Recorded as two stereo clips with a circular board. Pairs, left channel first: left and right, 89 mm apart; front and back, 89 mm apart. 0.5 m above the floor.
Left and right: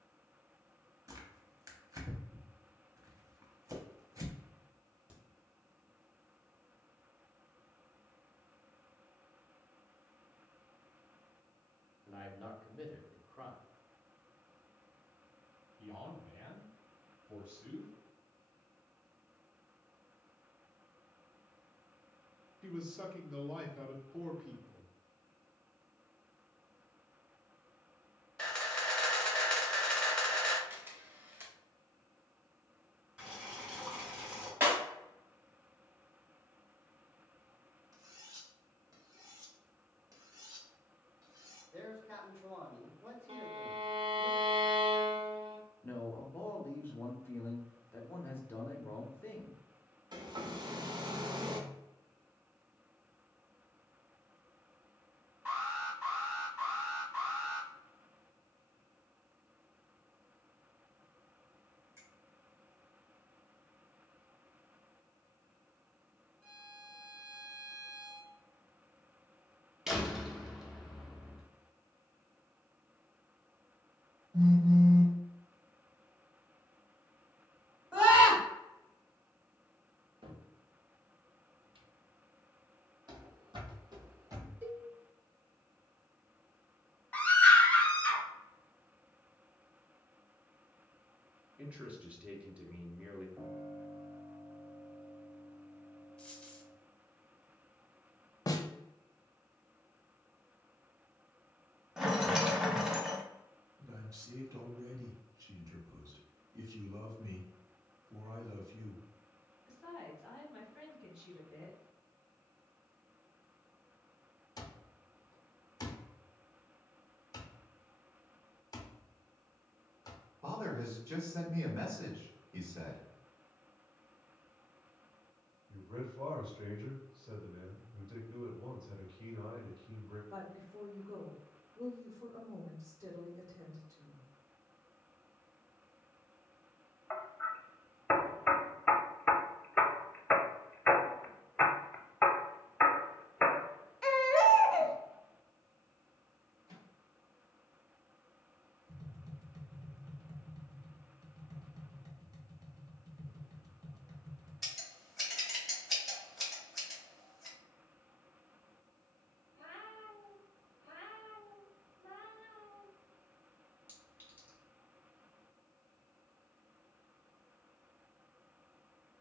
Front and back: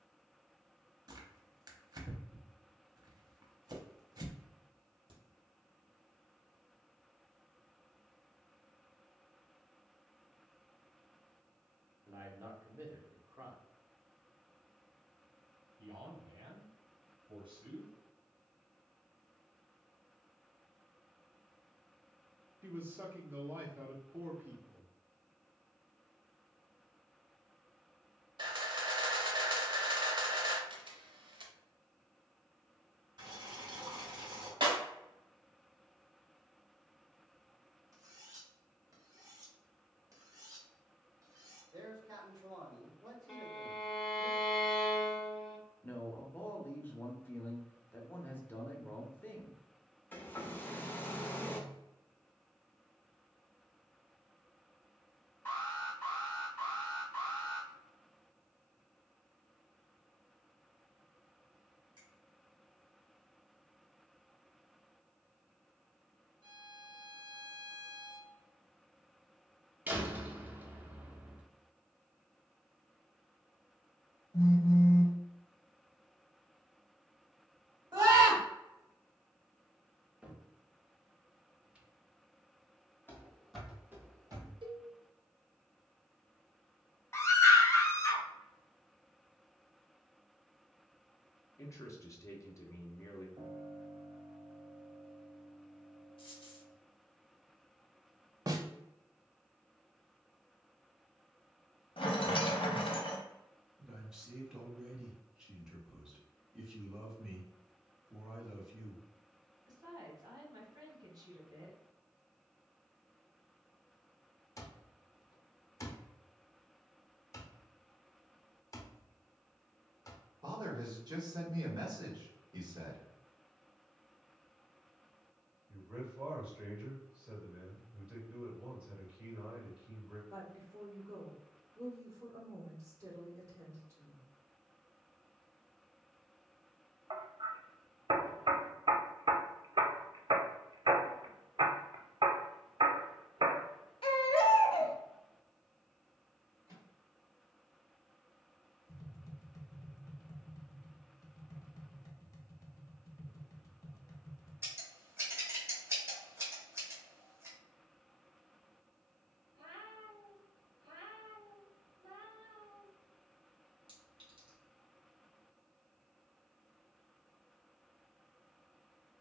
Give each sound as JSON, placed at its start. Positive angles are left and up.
{"t": 1.1, "sound": "tearing paper", "azimuth_deg": -140, "distance_m": 0.7}
{"t": 5.1, "sound": "a crack", "azimuth_deg": -165, "distance_m": 1.5}
{"t": 12.1, "sound": "a man speaking", "azimuth_deg": 180, "distance_m": 0.8}
{"t": 15.8, "sound": "a man speaking", "azimuth_deg": -165, "distance_m": 1.9}
{"t": 22.6, "sound": "a man speaking", "azimuth_deg": -160, "distance_m": 0.7}
{"t": 28.4, "sound": "a camera shutter", "azimuth_deg": 170, "distance_m": 0.8}
{"t": 30.7, "sound": "a camera shutter", "azimuth_deg": -155, "distance_m": 0.6}
{"t": 33.2, "sound": "boiling", "azimuth_deg": -170, "distance_m": 1.7}
{"t": 34.6, "sound": "breaking glass", "azimuth_deg": -155, "distance_m": 1.8}
{"t": 37.9, "sound": "cutlery clinking", "azimuth_deg": -135, "distance_m": 1.1}
{"t": 41.7, "sound": "a man speaking", "azimuth_deg": -150, "distance_m": 1.9}
{"t": 43.3, "sound": "a violin", "azimuth_deg": -85, "distance_m": 0.8}
{"t": 45.8, "sound": "a man speaking", "azimuth_deg": 50, "distance_m": 0.8}
{"t": 50.1, "sound": "a hair dryer", "azimuth_deg": -65, "distance_m": 0.6}
{"t": 55.5, "sound": "an alarm", "azimuth_deg": -35, "distance_m": 1.9}
{"t": 62.0, "sound": "a finger snap", "azimuth_deg": -150, "distance_m": 1.9}
{"t": 66.4, "sound": "a violin", "azimuth_deg": 180, "distance_m": 1.9}
{"t": 69.9, "sound": "a door slam", "azimuth_deg": -170, "distance_m": 0.7}
{"t": 74.3, "sound": "a phone buzzing", "azimuth_deg": -55, "distance_m": 0.7}
{"t": 77.9, "sound": "a scream", "azimuth_deg": -165, "distance_m": 2.0}
{"t": 80.2, "sound": "a cupboard door", "azimuth_deg": -105, "distance_m": 0.6}
{"t": 83.1, "sound": "running footsteps", "azimuth_deg": -65, "distance_m": 1.0}
{"t": 84.6, "sound": "a cowbell", "azimuth_deg": -160, "distance_m": 0.6}
{"t": 87.1, "sound": "a scream", "azimuth_deg": 30, "distance_m": 0.9}
{"t": 91.6, "sound": "a man speaking", "azimuth_deg": -20, "distance_m": 0.8}
{"t": 93.4, "sound": "a piano", "azimuth_deg": -155, "distance_m": 0.7}
{"t": 96.2, "sound": "a dropped coin", "azimuth_deg": 10, "distance_m": 0.8}
{"t": 98.5, "sound": "a snare drum", "azimuth_deg": 135, "distance_m": 0.5}
{"t": 102.0, "sound": "a rattle", "azimuth_deg": -5, "distance_m": 0.7}
{"t": 103.8, "sound": "a man speaking", "azimuth_deg": -100, "distance_m": 1.1}
{"t": 109.7, "sound": "a woman speaking", "azimuth_deg": -170, "distance_m": 1.8}
{"t": 114.6, "sound": "an alarm clock", "azimuth_deg": 50, "distance_m": 0.6}
{"t": 120.4, "sound": "a man speaking", "azimuth_deg": -150, "distance_m": 1.4}
{"t": 125.7, "sound": "a man speaking", "azimuth_deg": -105, "distance_m": 1.5}
{"t": 130.3, "sound": "a woman speaking", "azimuth_deg": -135, "distance_m": 1.9}
{"t": 137.1, "sound": "hammering", "azimuth_deg": 165, "distance_m": 0.5}
{"t": 144.0, "sound": "a baby crying", "azimuth_deg": 5, "distance_m": 0.7}
{"t": 146.7, "sound": "a microwave", "azimuth_deg": -130, "distance_m": 1.6}
{"t": 148.9, "sound": "tapping", "azimuth_deg": -50, "distance_m": 0.7}
{"t": 154.6, "sound": "scissors", "azimuth_deg": 180, "distance_m": 1.2}
{"t": 159.5, "sound": "a cat meowing", "azimuth_deg": -150, "distance_m": 1.8}
{"t": 163.9, "sound": "a clink", "azimuth_deg": -160, "distance_m": 1.7}